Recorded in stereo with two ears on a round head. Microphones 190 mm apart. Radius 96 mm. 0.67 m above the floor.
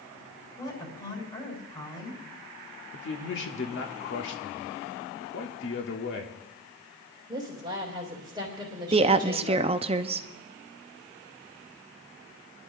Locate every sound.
0.6 s a woman speaking: 20° left (ahead or behind), 6 m
2.9 s a man speaking: 60° left (ahead or behind), 1.5 m
7.3 s a woman speaking: 20° right (ahead or behind), 3.5 m
8.9 s a woman speaking: 25° right (ahead or behind), 0.5 m